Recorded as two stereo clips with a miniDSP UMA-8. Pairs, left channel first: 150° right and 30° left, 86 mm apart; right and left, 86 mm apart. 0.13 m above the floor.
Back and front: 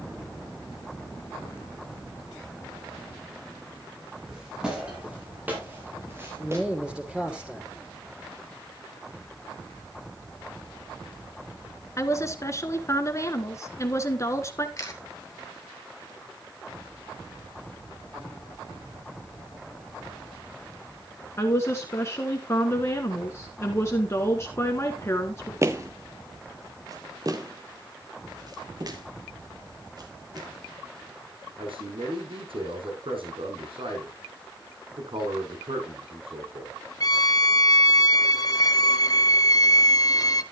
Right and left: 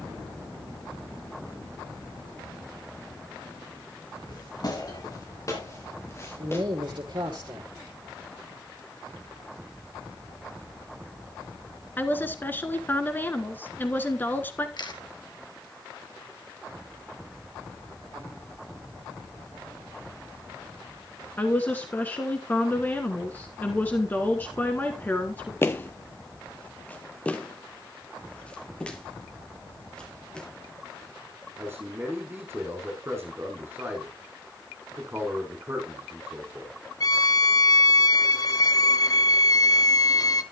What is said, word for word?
name is DaCosta. I was especially fond of animals and was indulged by... I was especially fond of animals and was indulged by my parents with... I see many details at present are undecided. The color of the curtains and so forth.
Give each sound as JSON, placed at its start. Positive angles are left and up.
{"t": 4.3, "sound": "footsteps", "azimuth_deg": -55, "distance_m": 5.5}
{"t": 6.4, "sound": "a man speaking", "azimuth_deg": 110, "distance_m": 2.5}
{"t": 12.0, "sound": "a woman speaking", "azimuth_deg": -140, "distance_m": 1.3}
{"t": 14.8, "sound": "a camera shutter", "azimuth_deg": -105, "distance_m": 1.7}
{"t": 21.4, "sound": "a woman speaking", "azimuth_deg": -135, "distance_m": 1.3}
{"t": 25.6, "sound": "footsteps", "azimuth_deg": -30, "distance_m": 1.0}
{"t": 31.6, "sound": "a man speaking", "azimuth_deg": 30, "distance_m": 5.5}
{"t": 37.0, "sound": "a violin", "azimuth_deg": -120, "distance_m": 0.6}